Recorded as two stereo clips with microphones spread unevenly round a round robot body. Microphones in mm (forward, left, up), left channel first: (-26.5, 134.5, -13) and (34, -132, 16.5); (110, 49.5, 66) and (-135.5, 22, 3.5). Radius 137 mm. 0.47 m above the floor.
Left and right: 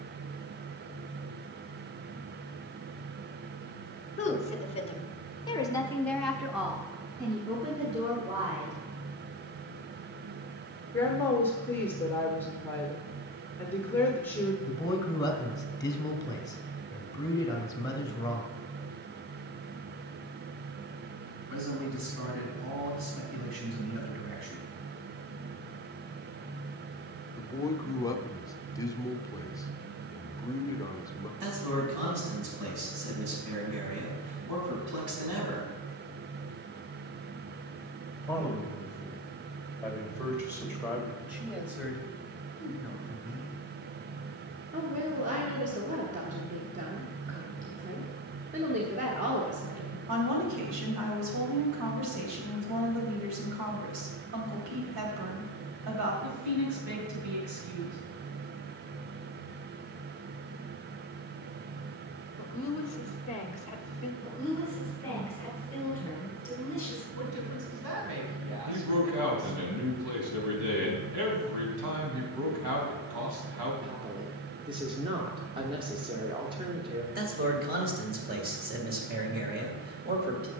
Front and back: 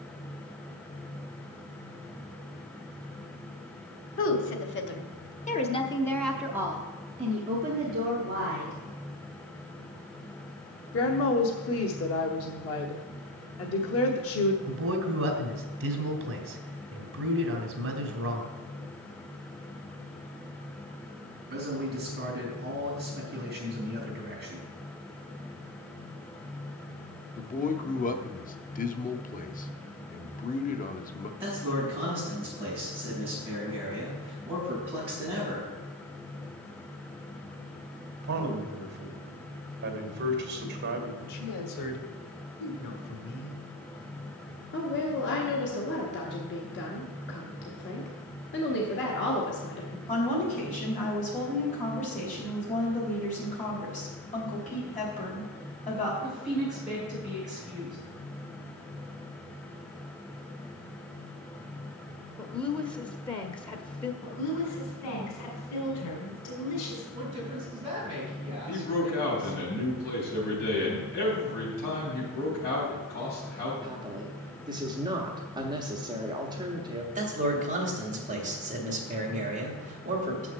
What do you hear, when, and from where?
4.2 s a woman speaking: 45° left, 1.4 m; by 8.8 s 150° right, 1.7 m
10.9 s a woman speaking: 25° left, 1.0 m
14.7 s a man speaking: 175° left, 1.7 m
21.5 s a man speaking: 125° right, 3.5 m
27.4 s a man speaking: 55° left, 0.7 m
31.4 s a man speaking: 95° right, 4.5 m
38.2 s a man speaking: 165° right, 2.5 m
41.2 s a man speaking: 10° left, 1.9 m
44.7 s a woman speaking: 25° right, 1.3 m
50.1 s a woman speaking: 60° right, 3 m
56.2 s a woman speaking: 90° right, 5 m
62.4 s a woman speaking: 90° left, 0.8 m
64.2 s a woman speaking: 25° left, 2.5 m
67.1 s a woman speaking: 105° right, 3 m
68.7 s a man speaking: 55° right, 3.5 m
73.8 s a woman speaking: 145° right, 0.9 m
77.2 s a man speaking: 135° right, 2 m